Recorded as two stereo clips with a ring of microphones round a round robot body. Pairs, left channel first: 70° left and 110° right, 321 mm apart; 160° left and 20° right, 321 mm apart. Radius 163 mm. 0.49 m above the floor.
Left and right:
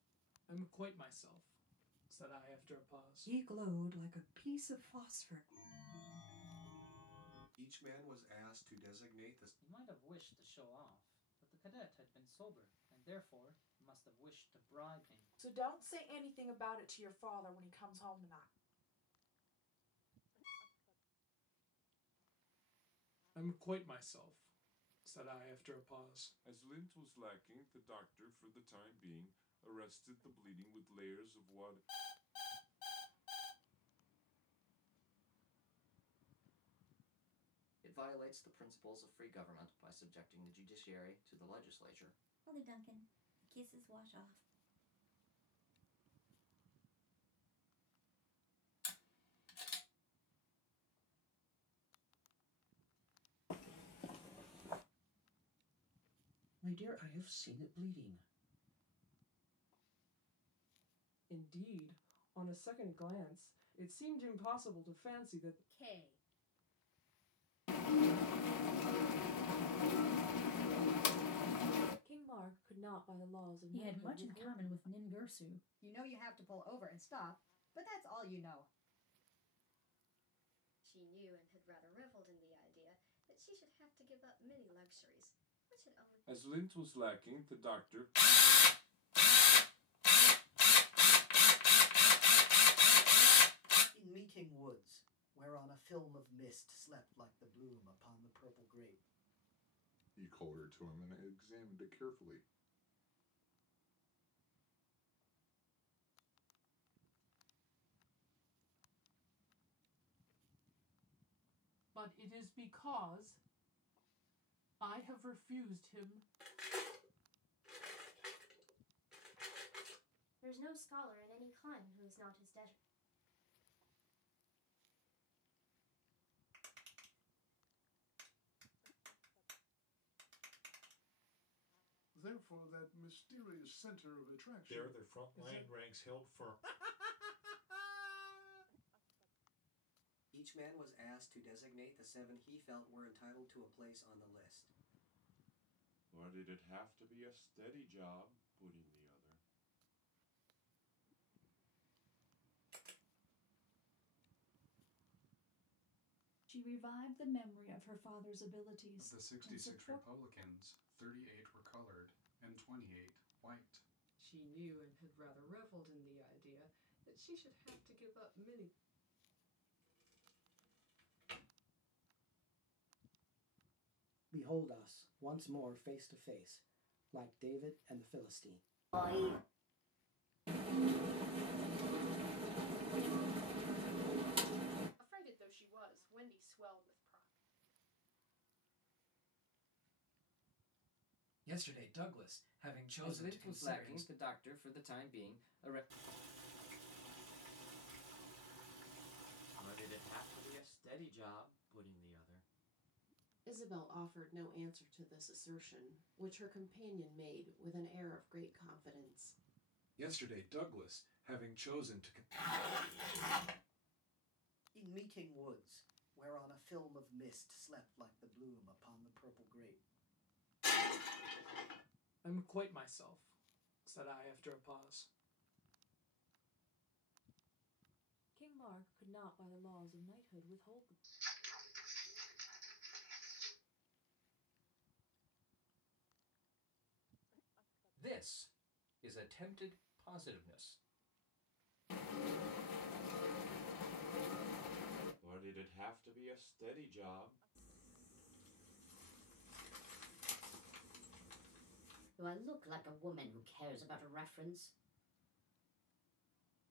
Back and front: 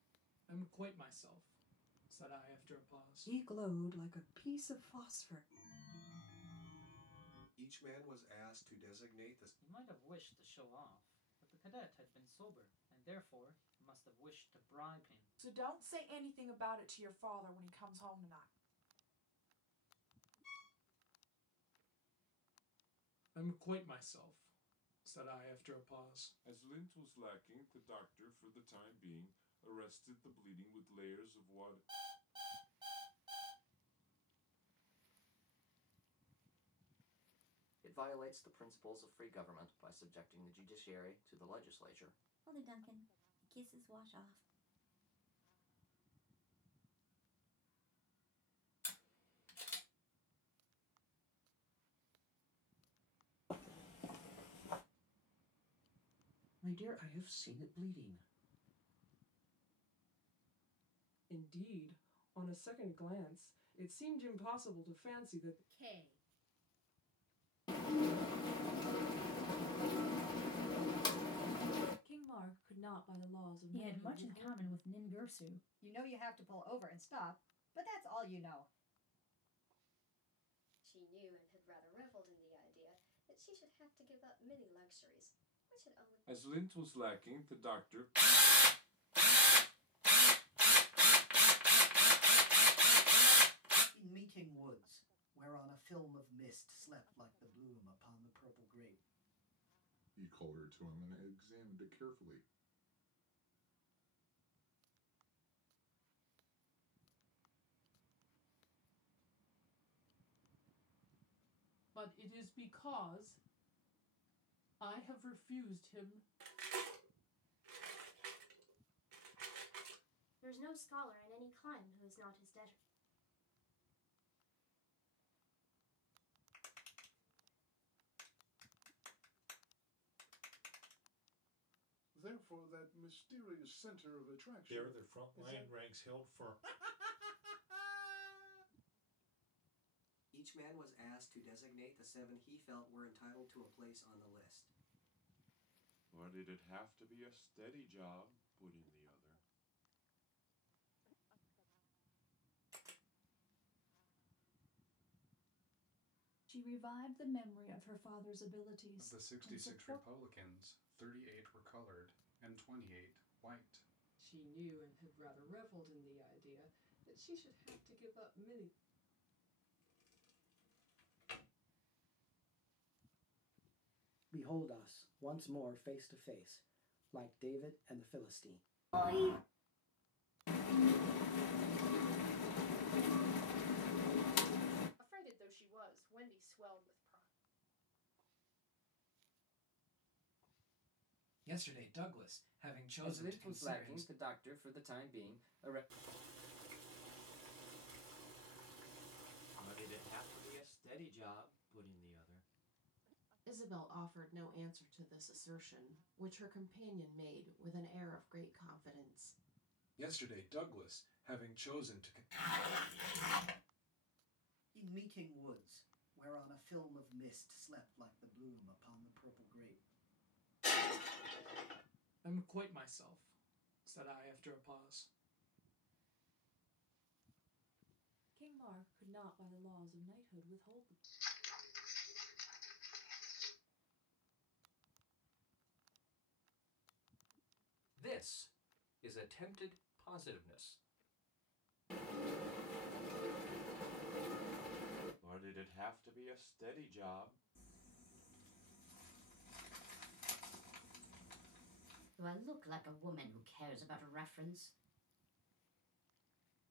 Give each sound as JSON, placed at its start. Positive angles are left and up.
{"t": 0.5, "sound": "a man speaking", "azimuth_deg": 20, "distance_m": 1.1}
{"t": 3.3, "sound": "a woman speaking", "azimuth_deg": -135, "distance_m": 0.8}
{"t": 5.5, "sound": "a chime", "azimuth_deg": 95, "distance_m": 1.0}
{"t": 7.6, "sound": "a man speaking", "azimuth_deg": -150, "distance_m": 1.2}
{"t": 9.6, "sound": "a man speaking", "azimuth_deg": 130, "distance_m": 0.9}
{"t": 15.4, "sound": "a woman speaking", "azimuth_deg": -5, "distance_m": 0.9}
{"t": 20.4, "sound": "a violin", "azimuth_deg": 70, "distance_m": 0.6}
{"t": 23.4, "sound": "a man speaking", "azimuth_deg": 155, "distance_m": 0.8}
{"t": 26.4, "sound": "a man speaking", "azimuth_deg": 160, "distance_m": 0.7}
{"t": 31.9, "sound": "an alarm clock", "azimuth_deg": 55, "distance_m": 0.9}
{"t": 37.8, "sound": "a man speaking", "azimuth_deg": 80, "distance_m": 0.9}
{"t": 42.5, "sound": "a woman speaking", "azimuth_deg": -85, "distance_m": 0.7}
{"t": 48.8, "sound": "a camera shutter", "azimuth_deg": 80, "distance_m": 1.2}
{"t": 53.5, "sound": "footsteps", "azimuth_deg": 70, "distance_m": 0.6}
{"t": 56.6, "sound": "a man speaking", "azimuth_deg": -90, "distance_m": 0.9}
{"t": 61.3, "sound": "a woman speaking", "azimuth_deg": 115, "distance_m": 1.2}
{"t": 65.7, "sound": "a woman speaking", "azimuth_deg": -5, "distance_m": 0.7}
{"t": 67.7, "sound": "dishes clattering", "azimuth_deg": 80, "distance_m": 0.6}
{"t": 72.0, "sound": "a woman speaking", "azimuth_deg": 170, "distance_m": 0.9}
{"t": 73.7, "sound": "a woman speaking", "azimuth_deg": 120, "distance_m": 0.7}
{"t": 75.8, "sound": "a woman speaking", "azimuth_deg": 135, "distance_m": 0.8}
{"t": 80.8, "sound": "a woman speaking", "azimuth_deg": -115, "distance_m": 1.4}
{"t": 86.3, "sound": "a man speaking", "azimuth_deg": -65, "distance_m": 0.7}
{"t": 88.2, "sound": "a drill", "azimuth_deg": 60, "distance_m": 0.8}
{"t": 93.9, "sound": "a man speaking", "azimuth_deg": 85, "distance_m": 1.4}
{"t": 100.2, "sound": "a man speaking", "azimuth_deg": -20, "distance_m": 0.7}
{"t": 112.0, "sound": "a woman speaking", "azimuth_deg": -150, "distance_m": 0.8}
{"t": 116.4, "sound": "cutlery clinking", "azimuth_deg": -25, "distance_m": 0.7}
{"t": 120.4, "sound": "a woman speaking", "azimuth_deg": 175, "distance_m": 1.5}
{"t": 126.5, "sound": "tapping", "azimuth_deg": -150, "distance_m": 1.1}
{"t": 132.2, "sound": "a man speaking", "azimuth_deg": 45, "distance_m": 0.9}
{"t": 134.7, "sound": "a man speaking", "azimuth_deg": 15, "distance_m": 1.3}
{"t": 136.6, "sound": "laughter", "azimuth_deg": 5, "distance_m": 1.0}
{"t": 140.3, "sound": "a man speaking", "azimuth_deg": 130, "distance_m": 1.1}
{"t": 146.1, "sound": "a man speaking", "azimuth_deg": -105, "distance_m": 0.7}
{"t": 152.7, "sound": "a camera shutter", "azimuth_deg": -95, "distance_m": 0.8}
{"t": 156.5, "sound": "a woman speaking", "azimuth_deg": 100, "distance_m": 0.7}
{"t": 159.0, "sound": "a man speaking", "azimuth_deg": -70, "distance_m": 1.3}
{"t": 164.2, "sound": "a woman speaking", "azimuth_deg": -85, "distance_m": 1.5}
{"t": 167.7, "sound": "a drawer", "azimuth_deg": -165, "distance_m": 0.8}
{"t": 174.3, "sound": "a man speaking", "azimuth_deg": -125, "distance_m": 0.7}
{"t": 178.9, "sound": "a toilet flushing", "azimuth_deg": -70, "distance_m": 1.0}
{"t": 180.5, "sound": "dishes clattering", "azimuth_deg": 175, "distance_m": 0.6}
{"t": 185.0, "sound": "a woman speaking", "azimuth_deg": -100, "distance_m": 1.0}
{"t": 191.5, "sound": "a man speaking", "azimuth_deg": -85, "distance_m": 1.3}
{"t": 193.0, "sound": "a man speaking", "azimuth_deg": 45, "distance_m": 0.7}
{"t": 195.9, "sound": "boiling", "azimuth_deg": -65, "distance_m": 1.0}
{"t": 199.6, "sound": "a man speaking", "azimuth_deg": 95, "distance_m": 1.6}
{"t": 203.5, "sound": "a woman speaking", "azimuth_deg": -45, "distance_m": 0.8}
{"t": 210.0, "sound": "a man speaking", "azimuth_deg": -135, "distance_m": 1.5}
{"t": 212.3, "sound": "a zipper", "azimuth_deg": 145, "distance_m": 0.8}
{"t": 214.8, "sound": "a man speaking", "azimuth_deg": -25, "distance_m": 1.1}
{"t": 220.6, "sound": "breaking glass", "azimuth_deg": 90, "distance_m": 0.8}
{"t": 222.2, "sound": "a man speaking", "azimuth_deg": -10, "distance_m": 0.9}
{"t": 228.4, "sound": "a woman speaking", "azimuth_deg": 5, "distance_m": 0.8}
{"t": 231.0, "sound": "scissors", "azimuth_deg": -170, "distance_m": 0.8}
{"t": 238.0, "sound": "a man speaking", "azimuth_deg": 175, "distance_m": 1.1}
{"t": 241.9, "sound": "dishes clattering", "azimuth_deg": 70, "distance_m": 0.7}
{"t": 245.2, "sound": "a man speaking", "azimuth_deg": -70, "distance_m": 1.1}
{"t": 247.6, "sound": "crumpling", "azimuth_deg": 120, "distance_m": 1.2}
{"t": 252.2, "sound": "a woman speaking", "azimuth_deg": -50, "distance_m": 0.9}